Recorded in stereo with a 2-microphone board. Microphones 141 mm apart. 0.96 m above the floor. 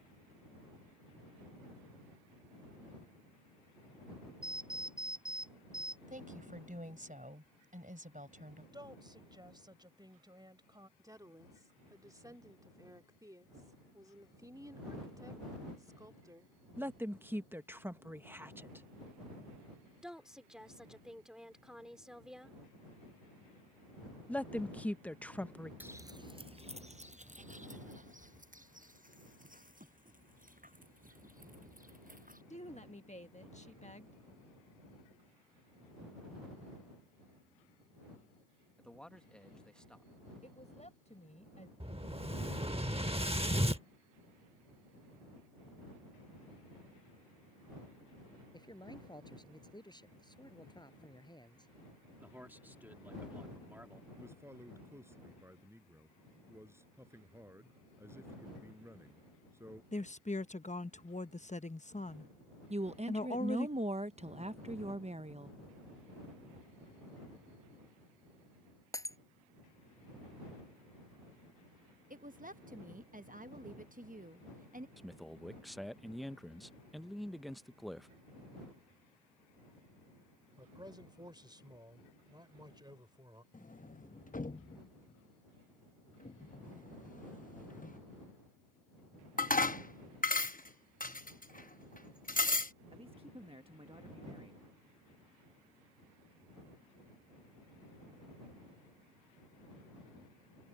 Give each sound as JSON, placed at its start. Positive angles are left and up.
{"t": 4.4, "sound": "an alarm clock", "side_deg": -35}
{"t": 6.1, "sound": "a woman speaking", "side_deg": -70}
{"t": 8.7, "sound": "a woman speaking", "side_deg": -30}
{"t": 11.0, "sound": "a woman speaking", "side_deg": -25}
{"t": 16.8, "sound": "a woman speaking", "side_deg": -15}
{"t": 20.0, "sound": "a woman speaking", "side_deg": -5}
{"t": 24.3, "sound": "a woman speaking", "side_deg": 10}
{"t": 25.8, "sound": "footsteps", "side_deg": -15}
{"t": 32.5, "sound": "a woman speaking", "side_deg": 55}
{"t": 38.8, "sound": "a man speaking", "side_deg": 5}
{"t": 40.4, "sound": "a woman speaking", "side_deg": 55}
{"t": 41.8, "sound": "an explosion", "side_deg": -45}
{"t": 48.5, "sound": "a man speaking", "side_deg": 30}
{"t": 52.2, "sound": "a man speaking", "side_deg": -15}
{"t": 54.2, "sound": "a man speaking", "side_deg": -20}
{"t": 59.9, "sound": "a woman speaking", "side_deg": 60}
{"t": 62.7, "sound": "a woman speaking", "side_deg": -50}
{"t": 68.9, "sound": "breaking glass", "side_deg": 25}
{"t": 72.1, "sound": "a woman speaking", "side_deg": -75}
{"t": 75.0, "sound": "a man speaking", "side_deg": 0}
{"t": 80.6, "sound": "a man speaking", "side_deg": -30}
{"t": 83.5, "sound": "a sliding door", "side_deg": 70}
{"t": 89.4, "sound": "dishes clattering", "side_deg": 75}
{"t": 92.9, "sound": "a man speaking", "side_deg": -40}